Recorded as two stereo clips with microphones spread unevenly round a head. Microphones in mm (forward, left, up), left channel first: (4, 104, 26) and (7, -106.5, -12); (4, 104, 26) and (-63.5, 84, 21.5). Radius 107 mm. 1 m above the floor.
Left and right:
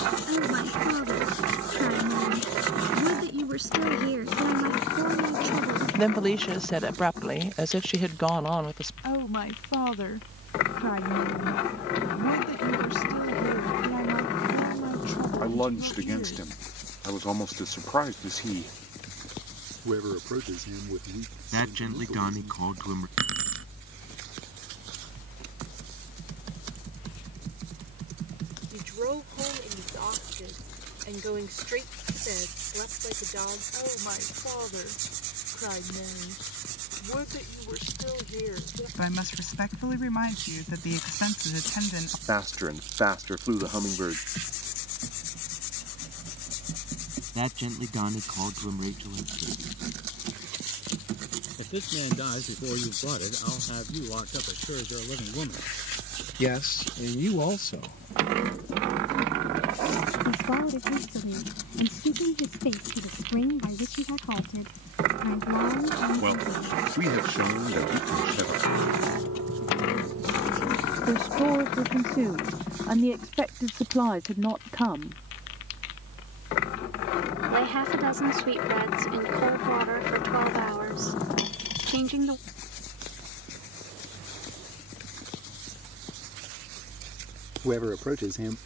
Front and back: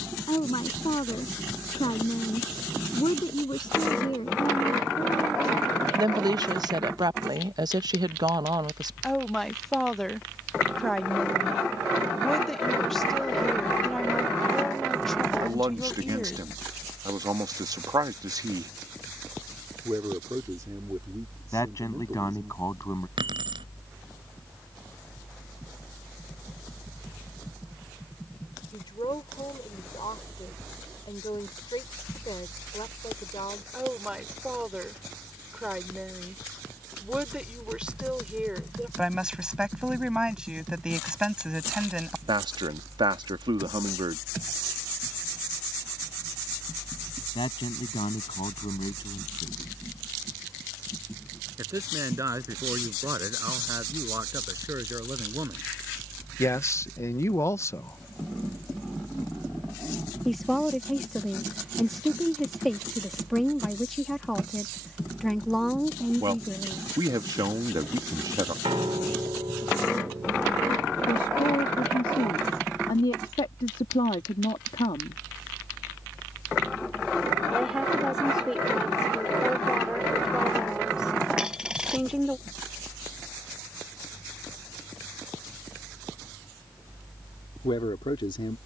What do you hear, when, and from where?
0.3 s a woman speaking: 50° right
6.0 s a woman speaking: 175° right
9.0 s a woman speaking: 105° left
15.4 s a man speaking: 170° left
19.8 s a man speaking: 95° right
21.5 s a man speaking: 55° right
23.2 s keys jangling: 120° right
28.7 s a woman speaking: 40° right
33.7 s a woman speaking: 120° left
39.0 s a woman speaking: 120° left
42.3 s a man speaking: 165° right
47.4 s a man speaking: 25° right
51.6 s a man speaking: 155° left
56.4 s a man speaking: 45° left
60.2 s a woman speaking: 105° left
66.2 s a man speaking: 115° right
68.6 s a piano: 110° right
71.1 s a woman speaking: 5° right
77.5 s a woman speaking: 75° right
81.4 s a dropped coin: 120° left
87.6 s a man speaking: 5° right